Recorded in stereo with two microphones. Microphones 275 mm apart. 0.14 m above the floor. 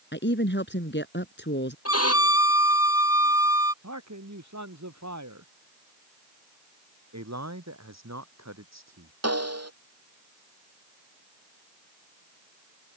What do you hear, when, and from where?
0.1 s a woman speaking: 40° left (ahead or behind)
1.9 s a violin: 60° left (ahead or behind)
3.8 s a man speaking: 80° right
7.1 s a man speaking: 70° right (ahead or behind)
9.2 s a snare drum: 65° right (ahead or behind)